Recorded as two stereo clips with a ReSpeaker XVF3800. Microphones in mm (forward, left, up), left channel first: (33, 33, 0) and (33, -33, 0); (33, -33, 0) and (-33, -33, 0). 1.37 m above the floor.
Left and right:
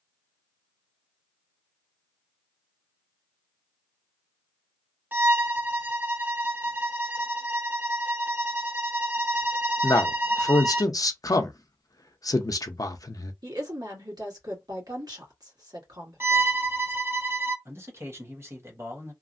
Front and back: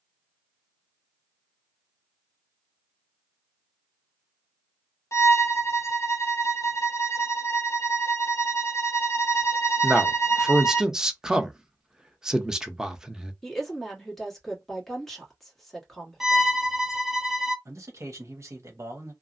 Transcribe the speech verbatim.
Now, for instance, come, said Mister Boffin. He is a man who does good by gunshots, said Combeferre. On this occasion he received a ball in the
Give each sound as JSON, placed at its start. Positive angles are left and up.
{"t": 5.1, "sound": "a violin", "azimuth_deg": -35, "distance_m": 0.6}
{"t": 9.8, "sound": "a man speaking", "azimuth_deg": 100, "distance_m": 0.6}
{"t": 13.4, "sound": "a woman speaking", "azimuth_deg": -85, "distance_m": 1.5}
{"t": 16.2, "sound": "a violin", "azimuth_deg": -100, "distance_m": 0.8}
{"t": 17.6, "sound": "a man speaking", "azimuth_deg": -140, "distance_m": 1.1}